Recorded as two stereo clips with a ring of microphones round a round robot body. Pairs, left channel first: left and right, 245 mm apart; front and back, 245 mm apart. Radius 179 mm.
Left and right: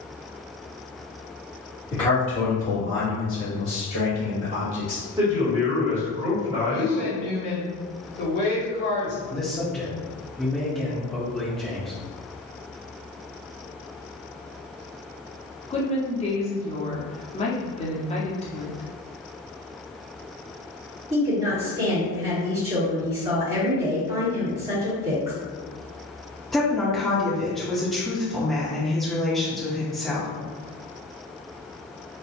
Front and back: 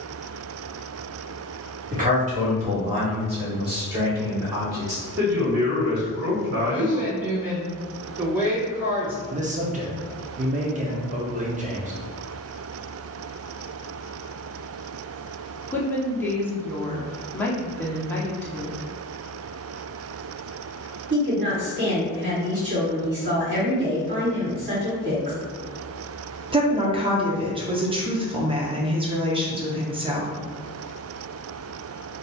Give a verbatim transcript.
The carved totem pole monuments are the most striking of the objects. It's your mirror as to profile. Newman, Newman, the way the cards... On this subject, we may again quote William James. Goodman days of yore might have been invited to it. He could not stand it to have these children he saw every day find him in such a fix. Stepan Arkadyevitch was a truthful man in his relations with himself.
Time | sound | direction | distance
1.9 | a man speaking | 155° left | 1.4 m
5.2 | a man speaking | 160° right | 1.6 m
6.7 | a woman speaking | 100° left | 1.8 m
9.3 | a man speaking | 175° left | 0.7 m
15.7 | a woman speaking | 75° left | 0.9 m
21.1 | a woman speaking | 155° right | 1.9 m
26.5 | a woman speaking | 175° left | 0.7 m